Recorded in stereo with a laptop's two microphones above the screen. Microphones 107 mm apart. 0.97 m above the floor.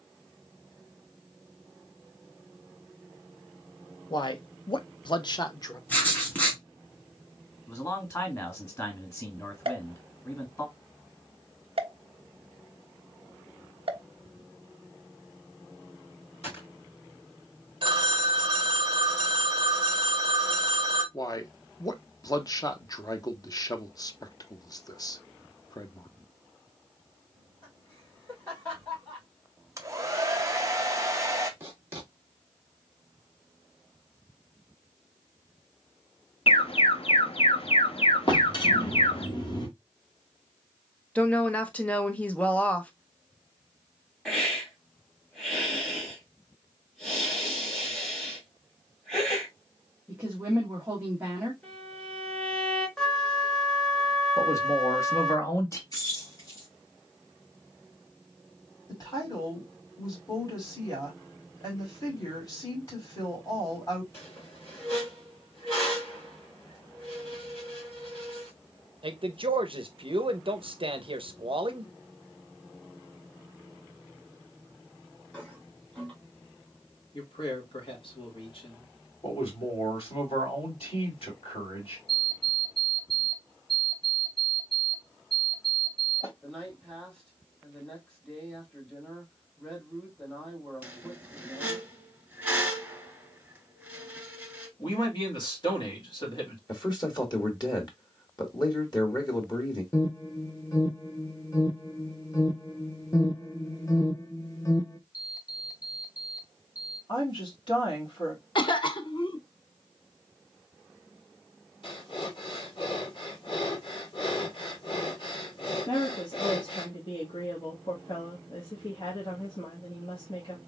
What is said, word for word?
Why, what bloodshot drunk? It was a long time now since Diamond had seen North Wind, or even thought. Why, what bloodshot, draggled, disheveled spectacle is this? Cried Martin. Don't know enough to know when he's well off. Because women were holding banner? What was more, some of our own t- The title was Boadicea, and the figure seemed to fill all out. Take the George's pew and don't stand here squalling. Your prayer perhaps will reach him. What was more, some of our own team took courage. The night passed, and the next day after dinner, Red Ruth and I were afoot together. We might be in the Stone Age, said the Hitman. At first I thought they were dead, but later their regular breathing. I'm just dying for... Merrick was always trying to be agreeable, poor fellow, as if he had it on his mind that he must make up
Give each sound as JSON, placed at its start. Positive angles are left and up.
{"t": 4.1, "sound": "a man speaking", "side_deg": 45, "distance_m": 0.6}
{"t": 5.9, "sound": "writing", "side_deg": 15, "distance_m": 1.3}
{"t": 7.7, "sound": "a man speaking", "side_deg": 30, "distance_m": 1.8}
{"t": 9.7, "sound": "a pop", "side_deg": -65, "distance_m": 0.6}
{"t": 16.4, "sound": "a gunshot", "side_deg": 80, "distance_m": 3.0}
{"t": 17.8, "sound": "a phone ringing", "side_deg": -55, "distance_m": 1.0}
{"t": 21.1, "sound": "a man speaking", "side_deg": 40, "distance_m": 0.7}
{"t": 27.3, "sound": "laughter", "side_deg": 20, "distance_m": 3.0}
{"t": 29.8, "sound": "a hair dryer", "side_deg": -30, "distance_m": 0.6}
{"t": 31.6, "sound": "writing", "side_deg": -25, "distance_m": 1.5}
{"t": 36.5, "sound": "an alarm", "side_deg": 70, "distance_m": 0.6}
{"t": 38.3, "sound": "a drawer", "side_deg": 50, "distance_m": 1.4}
{"t": 41.1, "sound": "a woman speaking", "side_deg": 15, "distance_m": 0.6}
{"t": 44.2, "sound": "a hiss", "side_deg": 5, "distance_m": 2.5}
{"t": 50.1, "sound": "a woman speaking", "side_deg": -20, "distance_m": 1.0}
{"t": 51.6, "sound": "a violin", "side_deg": 15, "distance_m": 3.0}
{"t": 53.0, "sound": "a flute", "side_deg": 5, "distance_m": 0.8}
{"t": 54.4, "sound": "a man speaking", "side_deg": 30, "distance_m": 0.8}
{"t": 55.9, "sound": "keys jangling", "side_deg": 35, "distance_m": 1.7}
{"t": 58.9, "sound": "a woman speaking", "side_deg": 40, "distance_m": 2.5}
{"t": 64.1, "sound": "a squeak", "side_deg": 25, "distance_m": 3.0}
{"t": 69.0, "sound": "a man speaking", "side_deg": -60, "distance_m": 0.7}
{"t": 75.3, "sound": "a toilet flushing", "side_deg": 10, "distance_m": 1.8}
{"t": 77.1, "sound": "a man speaking", "side_deg": 60, "distance_m": 1.7}
{"t": 79.2, "sound": "a man speaking", "side_deg": 70, "distance_m": 3.0}
{"t": 82.1, "sound": "an alarm clock", "side_deg": 70, "distance_m": 2.0}
{"t": 86.4, "sound": "a man speaking", "side_deg": 10, "distance_m": 2.5}
{"t": 90.8, "sound": "a squeak", "side_deg": -15, "distance_m": 1.0}
{"t": 94.8, "sound": "a man speaking", "side_deg": 50, "distance_m": 2.0}
{"t": 96.7, "sound": "a man speaking", "side_deg": 45, "distance_m": 1.5}
{"t": 99.9, "sound": "an alarm", "side_deg": 30, "distance_m": 1.1}
{"t": 103.1, "sound": "an alarm", "side_deg": 35, "distance_m": 0.6}
{"t": 105.1, "sound": "an alarm clock", "side_deg": 35, "distance_m": 0.9}
{"t": 107.1, "sound": "a woman speaking", "side_deg": 55, "distance_m": 2.0}
{"t": 108.5, "sound": "a cough", "side_deg": 55, "distance_m": 0.9}
{"t": 111.8, "sound": "breathing", "side_deg": 50, "distance_m": 1.5}
{"t": 115.9, "sound": "a woman speaking", "side_deg": 50, "distance_m": 1.3}